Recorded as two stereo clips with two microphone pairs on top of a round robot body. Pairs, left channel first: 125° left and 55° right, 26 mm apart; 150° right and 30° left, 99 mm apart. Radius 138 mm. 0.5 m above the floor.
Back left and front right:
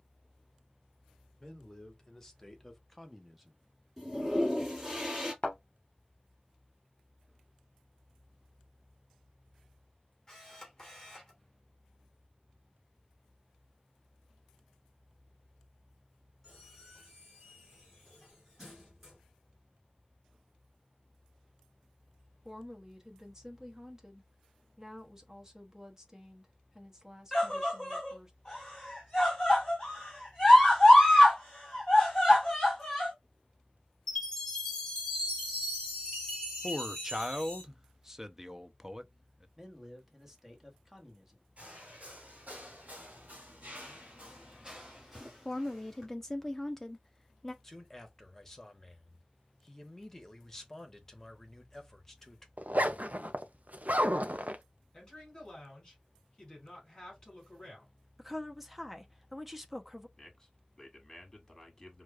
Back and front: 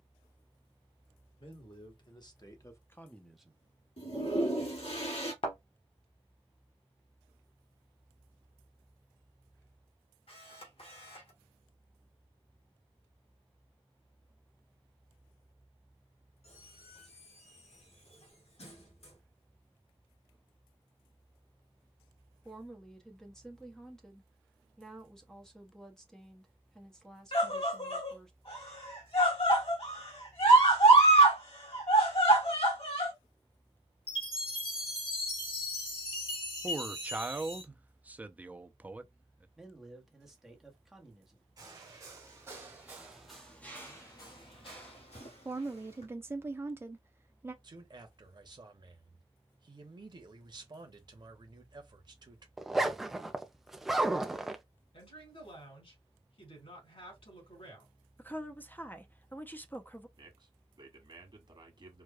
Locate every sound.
1.4 s a man speaking: 160° right, 1.6 m; by 3.6 s 25° right, 0.9 m
4.0 s a toilet flushing: 140° right, 3 m
5.4 s a thud: 170° left, 0.7 m
10.3 s a camera shutter: 165° right, 1.5 m
16.4 s a squeak: 145° right, 1.9 m
22.4 s a woman speaking: 75° right, 1.2 m
27.3 s a scream: 150° right, 2 m
34.1 s a chime: 165° right, 2.5 m
36.6 s a man speaking: 35° right, 0.7 m
39.6 s a man speaking: 60° right, 1.2 m
41.6 s footsteps: 25° right, 1.8 m; by 46.1 s 150° right, 1.8 m
45.5 s a woman speaking: 45° left, 0.7 m
47.6 s a man speaking: 45° left, 1.0 m
52.6 s a zipper: 60° right, 0.5 m
54.9 s a woman speaking: 170° right, 3 m
58.2 s a woman speaking: 110° right, 0.7 m
60.2 s a man speaking: 45° left, 1.4 m